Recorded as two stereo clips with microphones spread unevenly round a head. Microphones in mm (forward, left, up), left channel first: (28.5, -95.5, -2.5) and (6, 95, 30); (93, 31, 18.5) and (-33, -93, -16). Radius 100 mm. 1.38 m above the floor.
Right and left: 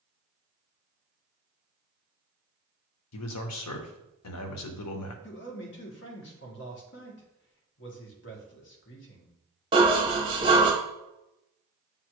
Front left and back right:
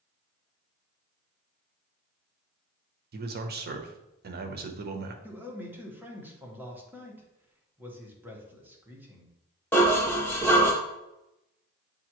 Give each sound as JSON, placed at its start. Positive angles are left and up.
{"t": 3.1, "sound": "a man speaking", "azimuth_deg": -100, "distance_m": 0.8}
{"t": 5.2, "sound": "a man speaking", "azimuth_deg": -55, "distance_m": 1.3}
{"t": 9.7, "sound": "dishes clattering", "azimuth_deg": 95, "distance_m": 0.7}